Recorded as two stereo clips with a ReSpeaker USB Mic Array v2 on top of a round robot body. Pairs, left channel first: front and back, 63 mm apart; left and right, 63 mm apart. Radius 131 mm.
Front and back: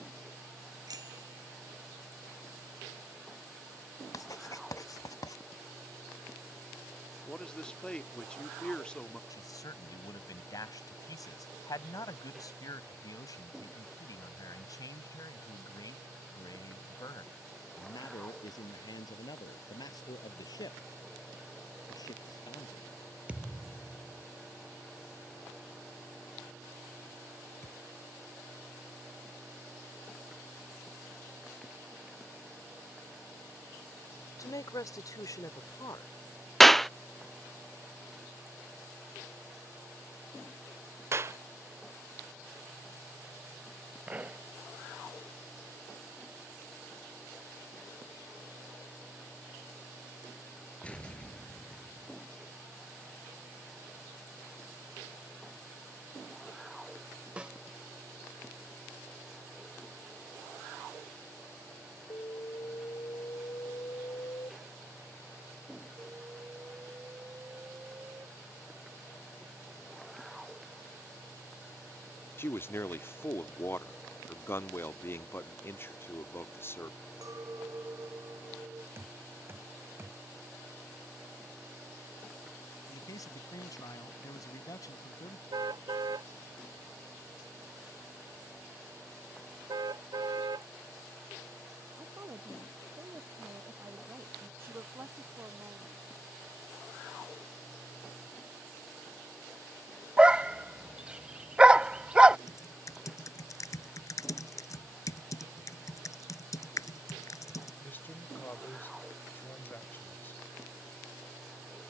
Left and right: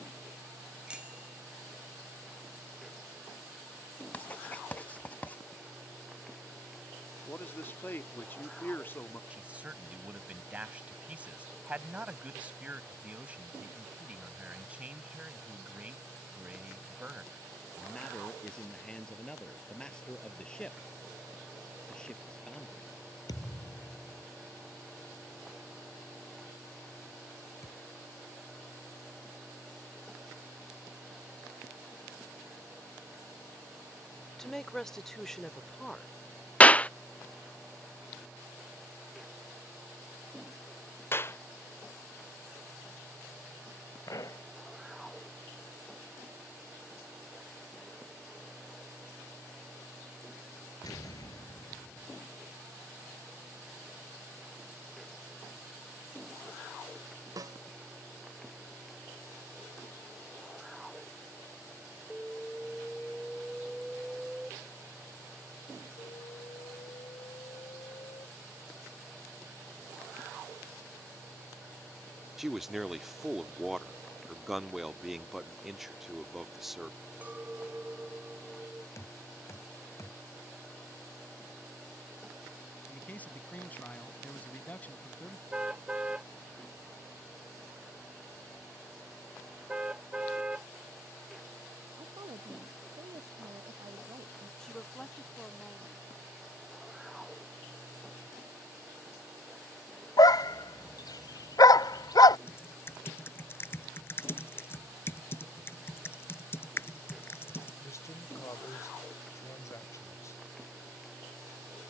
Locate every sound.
0.9 s a bicycle bell: 165° right
4.1 s writing: 25° left
7.2 s a man speaking: 65° left
9.3 s a man speaking: 20° right
17.8 s a man speaking: 15° left
23.3 s a thud: 110° left
27.6 s a thud: 50° left
34.4 s a woman speaking: 10° left
36.6 s a clap: 85° left
41.1 s a clap: 140° left
44.1 s a pop: 115° left
50.8 s an explosion: 70° left
57.4 s a snare drum: 105° right
62.1 s an alarm: straight ahead
66.0 s an alarm: 120° left
72.4 s a man speaking: 5° right
77.2 s a clink: 155° right
79.0 s knocking: 130° left
82.9 s a man speaking: 25° left
85.5 s a car horn: 165° right
92.0 s a woman speaking: 120° right
94.6 s a woman speaking: 170° left
100.2 s a dog barking: 105° left
102.5 s typing on a keyboard: 35° left
107.8 s a man speaking: 55° left